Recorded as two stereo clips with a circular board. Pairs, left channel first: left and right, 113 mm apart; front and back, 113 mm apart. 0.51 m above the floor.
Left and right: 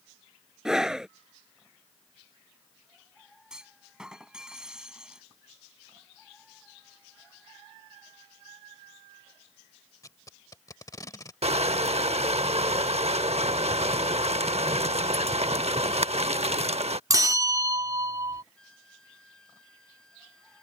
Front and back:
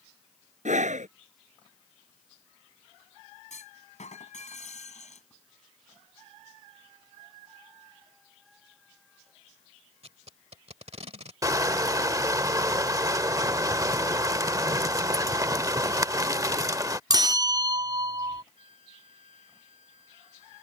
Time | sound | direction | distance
0.7 | a scream | 175° right | ?
3.5 | a clunk | 5° right | ?
10.0 | tape being pulled | 150° left | ?
11.4 | crushing | 115° right | ?
17.1 | a bell | 135° right | ?
18.6 | a flute | 5° left | ?